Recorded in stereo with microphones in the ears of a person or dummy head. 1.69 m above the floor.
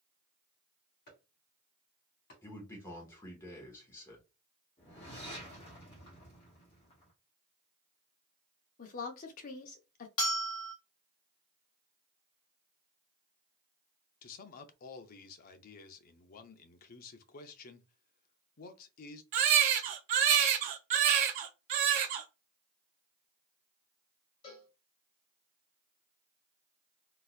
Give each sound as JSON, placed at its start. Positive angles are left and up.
{"t": 1.1, "sound": "chopping", "side_deg": 40, "distance_m": 1.7}
{"t": 2.4, "sound": "a man speaking", "side_deg": 15, "distance_m": 1.3}
{"t": 4.8, "sound": "a whoosh", "side_deg": 20, "distance_m": 1.3}
{"t": 8.8, "sound": "a woman speaking", "side_deg": 45, "distance_m": 0.9}
{"t": 10.2, "sound": "a bell", "side_deg": 25, "distance_m": 0.6}
{"t": 14.2, "sound": "a man speaking", "side_deg": 45, "distance_m": 0.5}
{"t": 19.3, "sound": "a baby crying", "side_deg": -40, "distance_m": 0.6}
{"t": 24.4, "sound": "a cowbell", "side_deg": 25, "distance_m": 1.9}